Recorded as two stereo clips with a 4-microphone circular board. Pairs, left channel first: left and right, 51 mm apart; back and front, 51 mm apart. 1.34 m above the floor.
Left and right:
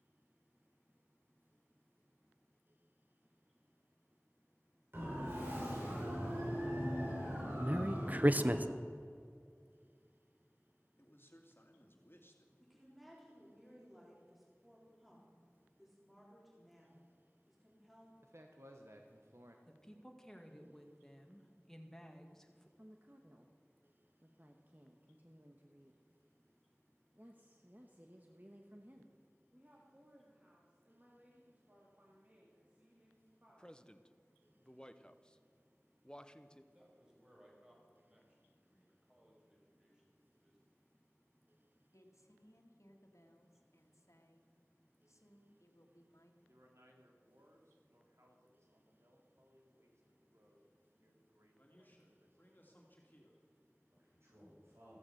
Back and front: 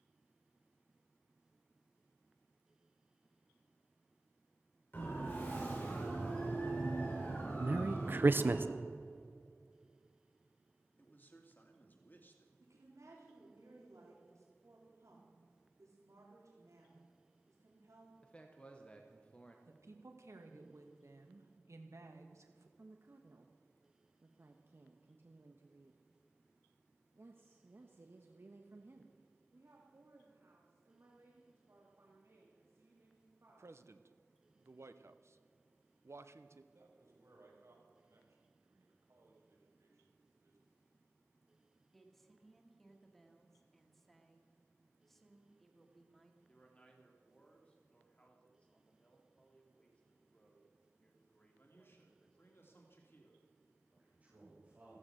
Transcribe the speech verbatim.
Merry Christmas. People carried it with them in bags. From the cardinal, replied the king, continuing to read. Yes, yes, it is really from him. We have four in the house, and my lady is far to find maid. President, the White House, Washington. That was where I got the connection between the College of Education and business. Did Simeon hear the bells and say, soon it will be my turn? There are neither wars nor houses on the melancholy wasted road near the great. Anisha, bring us some chiquita. Patrol, follow.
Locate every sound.
4.9 s a siren: 130° right, 5.5 m; by 8.6 s 120° right, 9 m
7.6 s a man speaking: 40° right, 0.8 m
11.0 s a man speaking: 130° left, 2.5 m
12.6 s a woman speaking: 5° right, 3.5 m
18.2 s a man speaking: 110° right, 1.3 m
19.7 s a woman speaking: 10° left, 2.0 m
22.8 s a woman speaking: 35° right, 1.1 m
29.5 s a woman speaking: 30° right, 2.5 m
33.5 s a man speaking: 15° left, 0.9 m
36.7 s a man speaking: 15° right, 5.5 m
41.9 s a woman speaking: 95° left, 1.9 m
46.5 s a man speaking: 115° right, 3 m
51.6 s a man speaking: 140° left, 3 m
53.9 s a man speaking: 60° right, 7.5 m